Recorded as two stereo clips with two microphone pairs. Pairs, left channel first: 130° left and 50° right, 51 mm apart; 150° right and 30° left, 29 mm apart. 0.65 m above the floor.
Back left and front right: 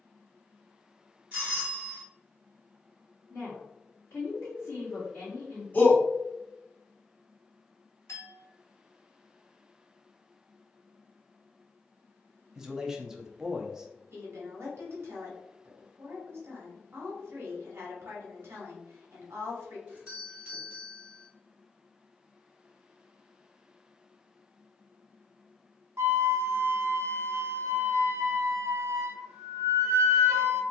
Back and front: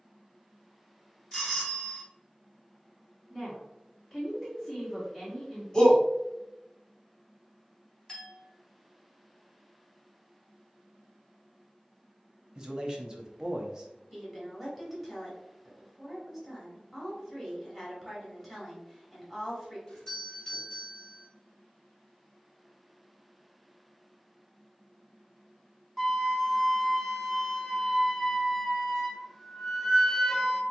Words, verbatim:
Now, can you conceive of any in- Oh! His relations with boys. He had been elected to tell it, but before it was done, all three had had a part in the telling, and all three...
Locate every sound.
1.3 s a doorbell: 85° right, 1.3 m
3.3 s a woman speaking: 150° left, 1.6 m
5.7 s a shout: 155° left, 1.5 m
8.1 s a clink: 140° left, 1.3 m
12.6 s a man speaking: 5° left, 0.6 m
14.1 s a woman speaking: 60° right, 1.5 m
19.9 s a doorbell: 100° right, 1.1 m
26.0 s a flute: 65° right, 0.5 m